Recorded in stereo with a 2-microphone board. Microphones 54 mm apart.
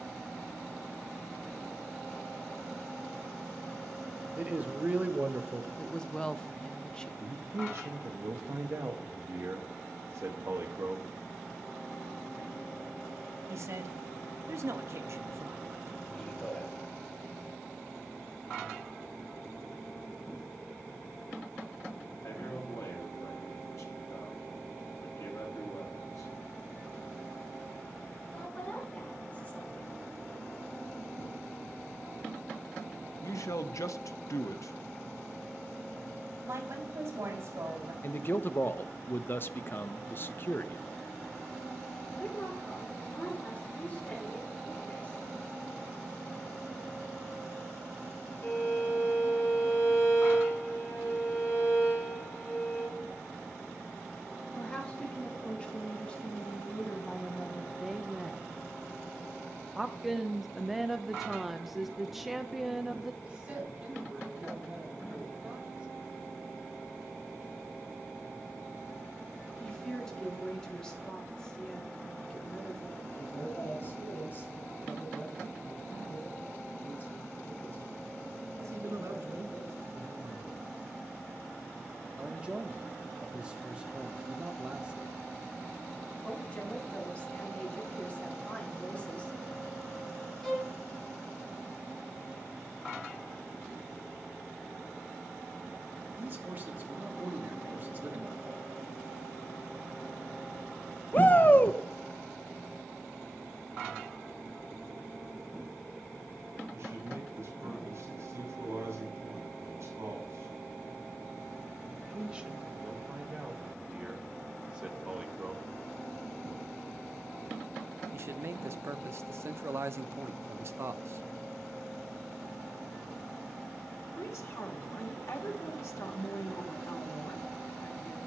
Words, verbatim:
It is really wonderful. It was well for him that she Be patient and you'll find out, my dear, said Polychrome. He said, there's no occasion for it. Have your own way of fighting each other, but give up your weapons. How about that? We shall just do it. Mike went to his morning stroll. And the Guild of All would thus become his security. Good luck, Paul. I must be steady and progress. Perhaps we can approach the understanding later by another day yet. Hopkins, the man of the times, is the champion of the... Said you were a young man of great promise. He feared to give way to his thoughts, yet could not get rid of them. You've heard by experience that the clever devil will find difficulty meets with ability. Has he been around many days to learn my name? Our enjoyment of his first home did not last long. Both General Phillips and Major Pierce have fine voices. These horses were not ordinary horses living on farm. Woo! You should make this purpose a centralizing point for its thoughts. Be patient and you'll find out, my dear, said Polychrome. He should make this purpose the centralizing point of his thoughts. Prince Harlow, are you ever going to stop mooring over Eleanor? cried Vera.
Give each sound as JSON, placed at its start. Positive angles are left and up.
{"t": 4.4, "sound": "a man speaking", "side_deg": -30, "distance_m": 0.7}
{"t": 5.8, "sound": "a woman speaking", "side_deg": 15, "distance_m": 0.5}
{"t": 7.2, "sound": "a man speaking", "side_deg": -50, "distance_m": 1.0}
{"t": 13.5, "sound": "a man speaking", "side_deg": -55, "distance_m": 1.3}
{"t": 16.0, "sound": "a man speaking", "side_deg": 10, "distance_m": 6.0}
{"t": 22.2, "sound": "a man speaking", "side_deg": 75, "distance_m": 5.0}
{"t": 28.3, "sound": "a woman speaking", "side_deg": 30, "distance_m": 4.5}
{"t": 33.2, "sound": "a man speaking", "side_deg": 70, "distance_m": 1.0}
{"t": 36.4, "sound": "a woman speaking", "side_deg": -55, "distance_m": 5.0}
{"t": 38.0, "sound": "a man speaking", "side_deg": 40, "distance_m": 0.7}
{"t": 42.1, "sound": "a woman speaking", "side_deg": 30, "distance_m": 3.0}
{"t": 48.4, "sound": "a violin", "side_deg": 40, "distance_m": 5.5}
{"t": 54.6, "sound": "a woman speaking", "side_deg": 25, "distance_m": 1.6}
{"t": 57.8, "sound": "a woman speaking", "side_deg": -5, "distance_m": 0.6}
{"t": 63.2, "sound": "a woman speaking", "side_deg": -20, "distance_m": 7.0}
{"t": 69.6, "sound": "a woman speaking", "side_deg": 15, "distance_m": 4.0}
{"t": 73.1, "sound": "a man speaking", "side_deg": 40, "distance_m": 7.0}
{"t": 78.6, "sound": "a man speaking", "side_deg": -65, "distance_m": 4.0}
{"t": 82.2, "sound": "a man speaking", "side_deg": -20, "distance_m": 0.6}
{"t": 86.2, "sound": "a woman speaking", "side_deg": 25, "distance_m": 3.5}
{"t": 90.4, "sound": "a violin", "side_deg": 10, "distance_m": 5.5}
{"t": 96.1, "sound": "a man speaking", "side_deg": -35, "distance_m": 2.5}
{"t": 101.1, "sound": "a shout", "side_deg": 35, "distance_m": 0.5}
{"t": 106.7, "sound": "a man speaking", "side_deg": -55, "distance_m": 5.5}
{"t": 111.8, "sound": "a man speaking", "side_deg": -20, "distance_m": 1.8}
{"t": 118.1, "sound": "a man speaking", "side_deg": -50, "distance_m": 0.7}
{"t": 124.2, "sound": "a woman speaking", "side_deg": 60, "distance_m": 2.0}